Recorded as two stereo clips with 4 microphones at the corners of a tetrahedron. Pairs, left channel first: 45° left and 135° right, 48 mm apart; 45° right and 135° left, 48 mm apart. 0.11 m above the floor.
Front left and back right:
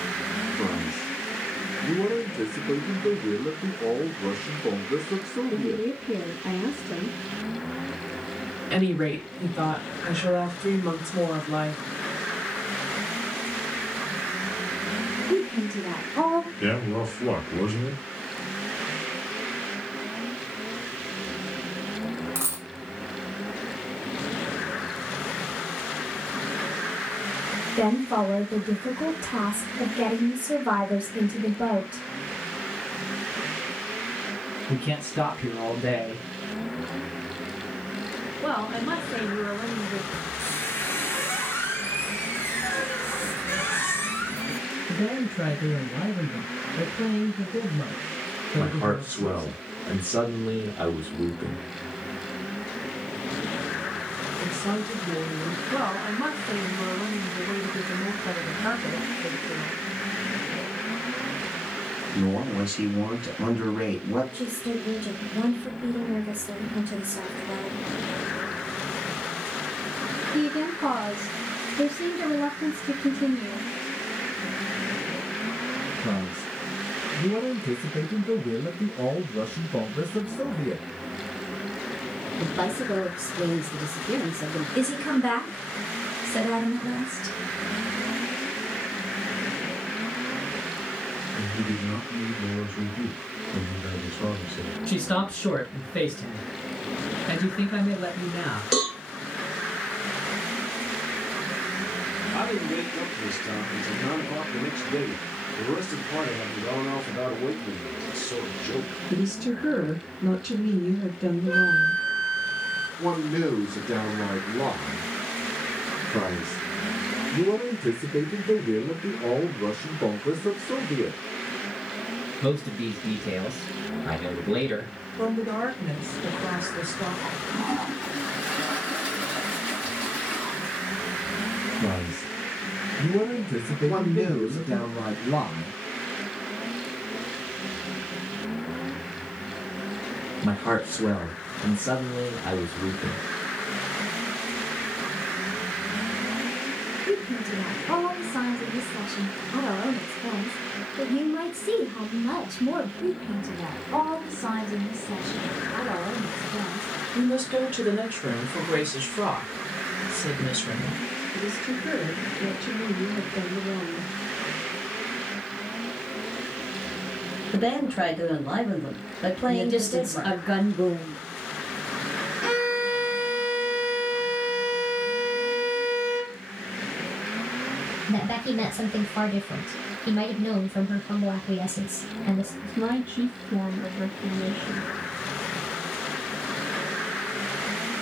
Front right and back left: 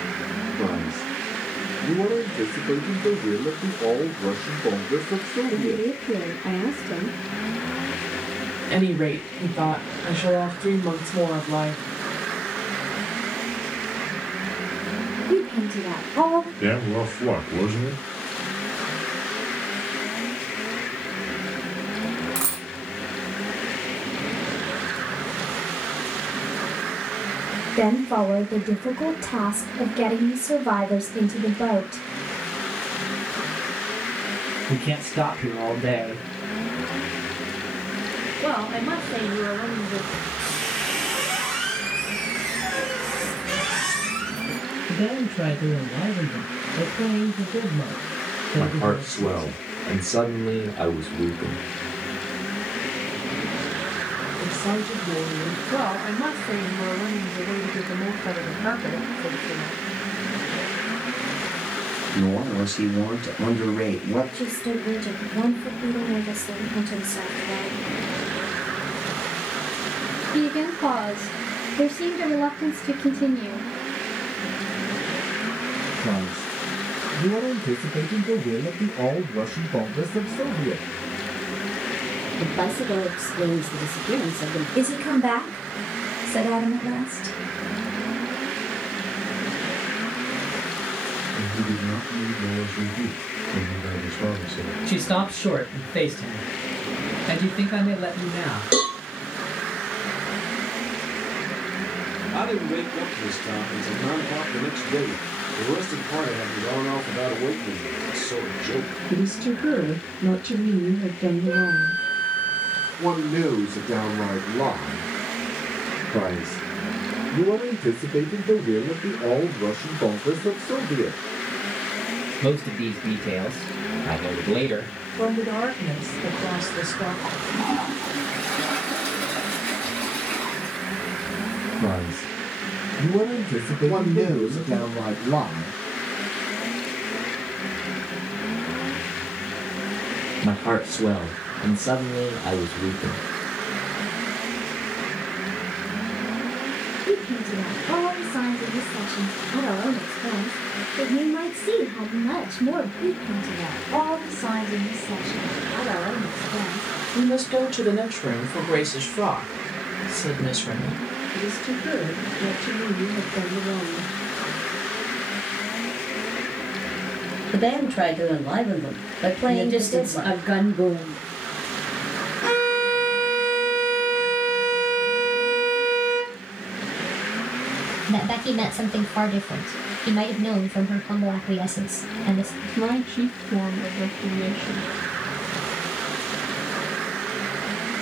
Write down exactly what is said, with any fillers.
France. You are anticipating the will of the All-Russian Congress of Soviets. When he appeared, I asked him. At any rate, he thought, I shall have three months more of life. He hinted at all. Yeah, rough luck, wasn't it? Then followed the difficult task of getting the survivors into the boat. We can't stop here all day. Well, I must say you are running the... Then tried to enliven them by playing the good mark. My heart swelled, and suddenly I was weeping. Sergeant Warrior. Well, I must say you are running the way to get the most out of the confidence. Nor was he one to underrate what... She stood rigid, one foot beating nervously into the soft water. He again paused. There seemed a reluctance to continue. France. You are anticipating the will of the All-Russian Congress of Soviets. The bicycle explains the disappearance of them. Is he come back? Said Adam at last. And he did not need Noah's rebuke when he heard his father say it. She stopped short and faced him. And you think I may let you now? I didn't wake up this time until nine o'clock the next day. The rest of the party hadn't gone off without awakening me. It's a sort of joke. It is to her, not to me, you have done the wrong. One knows a downright lie. Price. You are anticipating the will of the All-Russian Congress of Soviets. Most of these details, I noted later, from the darkness across the sky. Price. You are anticipating one knows a downright lie. My heart swelled, and suddenly I was weeping. You pointed out all the signs of discussion at our own expense, but you might see how much more we pointed out all the signs of discussion at our own expense. We must go to the next room for Grace's frock, said Miss Rennie. It is to her, not to me, you have done the wrong. The band tried to enliven them by playing in the distance a gun boom. That Becky meant something far different. He might have known from her humble acquiescence, and this is my chief form of recognition.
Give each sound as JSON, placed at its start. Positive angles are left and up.
{"t": 0.6, "sound": "a man speaking", "azimuth_deg": 170, "distance_m": 1.3}
{"t": 5.5, "sound": "a woman speaking", "azimuth_deg": -150, "distance_m": 1.3}
{"t": 8.7, "sound": "a woman speaking", "azimuth_deg": 145, "distance_m": 1.9}
{"t": 15.3, "sound": "a woman speaking", "azimuth_deg": -40, "distance_m": 1.7}
{"t": 16.6, "sound": "a man speaking", "azimuth_deg": 125, "distance_m": 1.2}
{"t": 22.4, "sound": "a dropped coin", "azimuth_deg": -120, "distance_m": 1.6}
{"t": 27.8, "sound": "a woman speaking", "azimuth_deg": -165, "distance_m": 1.6}
{"t": 34.7, "sound": "a man speaking", "azimuth_deg": 105, "distance_m": 1.6}
{"t": 38.4, "sound": "a woman speaking", "azimuth_deg": 100, "distance_m": 1.2}
{"t": 40.1, "sound": "a squeak", "azimuth_deg": 35, "distance_m": 0.6}
{"t": 44.9, "sound": "a woman speaking", "azimuth_deg": 70, "distance_m": 1.6}
{"t": 48.5, "sound": "a man speaking", "azimuth_deg": -130, "distance_m": 1.3}
{"t": 54.4, "sound": "a woman speaking", "azimuth_deg": 110, "distance_m": 1.4}
{"t": 55.7, "sound": "a woman speaking", "azimuth_deg": -130, "distance_m": 1.2}
{"t": 62.1, "sound": "a man speaking", "azimuth_deg": -110, "distance_m": 1.2}
{"t": 64.3, "sound": "a woman speaking", "azimuth_deg": -120, "distance_m": 1.4}
{"t": 70.3, "sound": "a woman speaking", "azimuth_deg": -90, "distance_m": 1.7}
{"t": 76.0, "sound": "a man speaking", "azimuth_deg": 70, "distance_m": 1.7}
{"t": 82.4, "sound": "a woman speaking", "azimuth_deg": 165, "distance_m": 2.0}
{"t": 84.8, "sound": "a woman speaking", "azimuth_deg": 120, "distance_m": 1.6}
{"t": 91.3, "sound": "a man speaking", "azimuth_deg": -140, "distance_m": 1.6}
{"t": 94.9, "sound": "a man speaking", "azimuth_deg": 5, "distance_m": 1.2}
{"t": 98.7, "sound": "a cowbell", "azimuth_deg": 140, "distance_m": 1.0}
{"t": 102.3, "sound": "a man speaking", "azimuth_deg": 85, "distance_m": 1.3}
{"t": 109.1, "sound": "a woman speaking", "azimuth_deg": 140, "distance_m": 1.2}
{"t": 111.5, "sound": "a flute", "azimuth_deg": 110, "distance_m": 0.6}
{"t": 113.0, "sound": "a man speaking", "azimuth_deg": 160, "distance_m": 1.3}
{"t": 116.1, "sound": "a man speaking", "azimuth_deg": -40, "distance_m": 1.6}
{"t": 122.4, "sound": "a man speaking", "azimuth_deg": 150, "distance_m": 2.0}
{"t": 125.2, "sound": "a woman speaking", "azimuth_deg": -120, "distance_m": 1.6}
{"t": 127.2, "sound": "a toilet flushing", "azimuth_deg": -90, "distance_m": 1.8}
{"t": 131.8, "sound": "a man speaking", "azimuth_deg": 155, "distance_m": 2.0}
{"t": 133.9, "sound": "a man speaking", "azimuth_deg": 75, "distance_m": 2.0}
{"t": 140.4, "sound": "a man speaking", "azimuth_deg": -150, "distance_m": 2.0}
{"t": 147.1, "sound": "a woman speaking", "azimuth_deg": 120, "distance_m": 1.1}
{"t": 153.0, "sound": "a woman speaking", "azimuth_deg": -125, "distance_m": 1.8}
{"t": 157.2, "sound": "a woman speaking", "azimuth_deg": -135, "distance_m": 1.4}
{"t": 161.3, "sound": "a woman speaking", "azimuth_deg": 150, "distance_m": 1.6}
{"t": 167.5, "sound": "a woman speaking", "azimuth_deg": 50, "distance_m": 1.3}
{"t": 169.5, "sound": "a woman speaking", "azimuth_deg": 135, "distance_m": 1.2}
{"t": 172.4, "sound": "a violin", "azimuth_deg": -65, "distance_m": 1.0}
{"t": 178.1, "sound": "a woman speaking", "azimuth_deg": 75, "distance_m": 1.5}
{"t": 182.6, "sound": "a woman speaking", "azimuth_deg": -165, "distance_m": 1.6}